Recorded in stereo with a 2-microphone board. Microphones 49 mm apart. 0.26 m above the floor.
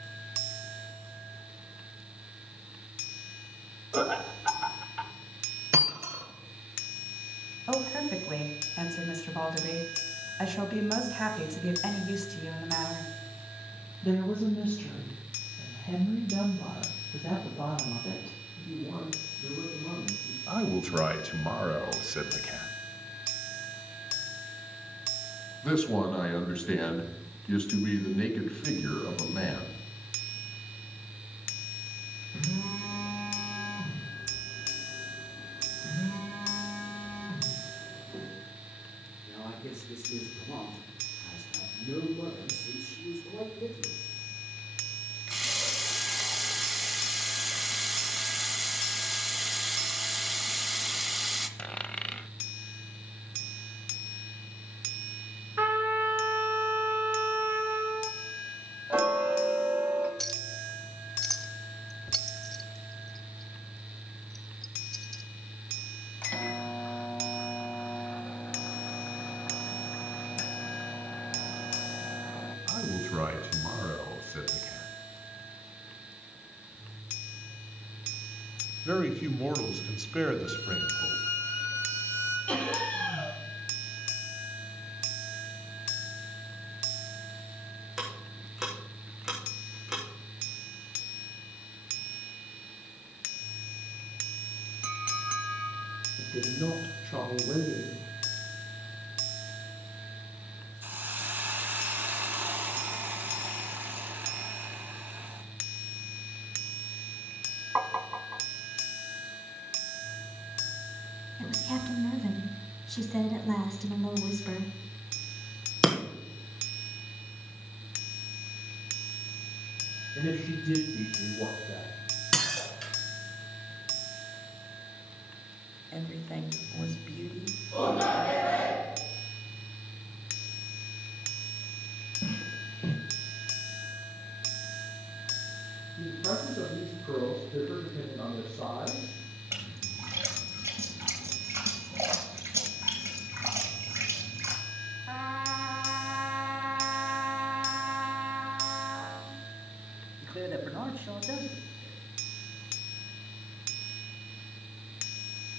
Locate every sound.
3.9 s laughter: 10° right (ahead or behind), 1.1 m
5.7 s breaking glass: 75° right (ahead or behind), 2.5 m
7.7 s a woman speaking: 10° right (ahead or behind), 1.9 m
14.0 s a woman speaking: 40° left (ahead or behind), 7.5 m
18.6 s a man speaking: 20° left (ahead or behind), 3 m
20.5 s a man speaking: 15° right (ahead or behind), 1.0 m
25.6 s a man speaking: 20° left (ahead or behind), 1.9 m
32.3 s a phone buzzing: 30° left (ahead or behind), 4 m
39.3 s a man speaking: 70° left (ahead or behind), 3.5 m
45.3 s a running tap: 5° right (ahead or behind), 0.8 m
51.6 s a dropped coin: 25° left (ahead or behind), 0.6 m
55.6 s a trumpet: 55° right (ahead or behind), 2.0 m
58.9 s ticking: 40° right (ahead or behind), 1.9 m
60.2 s a clink: 10° left (ahead or behind), 0.9 m
66.2 s a microwave: 30° left (ahead or behind), 1.1 m
72.7 s a man speaking: 50° right (ahead or behind), 1.8 m
78.8 s a man speaking: 10° right (ahead or behind), 1.0 m
80.5 s a violin: 60° left (ahead or behind), 5 m
82.5 s laughter: 25° left (ahead or behind), 6 m
88.0 s ticking: 10° right (ahead or behind), 3.5 m
94.8 s a clink: 25° right (ahead or behind), 1.0 m
96.2 s a woman speaking: 25° right (ahead or behind), 3 m
100.8 s a hiss: 45° right (ahead or behind), 1.0 m
107.8 s tapping: 40° right (ahead or behind), 0.6 m
111.4 s a woman speaking: centre (ahead or behind), 2.5 m
115.8 s breaking glass: centre (ahead or behind), 2 m
120.2 s a man speaking: 25° left (ahead or behind), 3.5 m
122.3 s dishes clattering: 10° left (ahead or behind), 2 m
125.9 s a woman speaking: 20° left (ahead or behind), 1.1 m
127.7 s a shout: 35° left (ahead or behind), 3 m
132.2 s footsteps: 65° left (ahead or behind), 2.5 m
136.0 s a man speaking: 30° left (ahead or behind), 5 m
139.5 s a splash: 75° right (ahead or behind), 3 m
145.1 s a trumpet: 45° right (ahead or behind), 1.3 m
150.2 s a man speaking: 50° right (ahead or behind), 1.8 m